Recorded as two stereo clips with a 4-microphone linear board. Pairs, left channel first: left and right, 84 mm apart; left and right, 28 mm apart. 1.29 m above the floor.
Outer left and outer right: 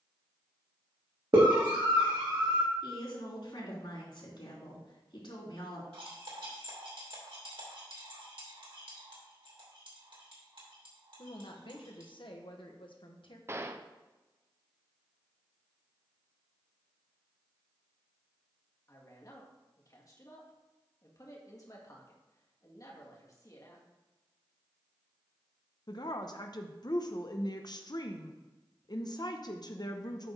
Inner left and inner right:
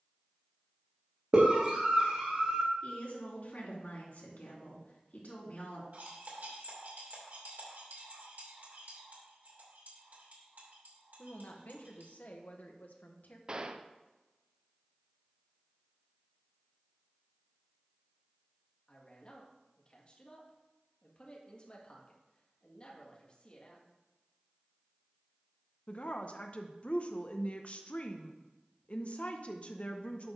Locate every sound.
1.3 s a scream: 55° right (ahead or behind), 2.0 m; by 2.6 s 20° right (ahead or behind), 1.5 m
2.8 s a woman speaking: 65° left (ahead or behind), 2.5 m
5.9 s cutlery clinking: 80° right, 2.5 m
11.2 s a woman speaking: 70° left (ahead or behind), 1.1 m
13.5 s a gunshot: 30° right (ahead or behind), 0.5 m
18.9 s a man speaking: 40° left (ahead or behind), 1.7 m
25.9 s a woman speaking: 50° left (ahead or behind), 0.6 m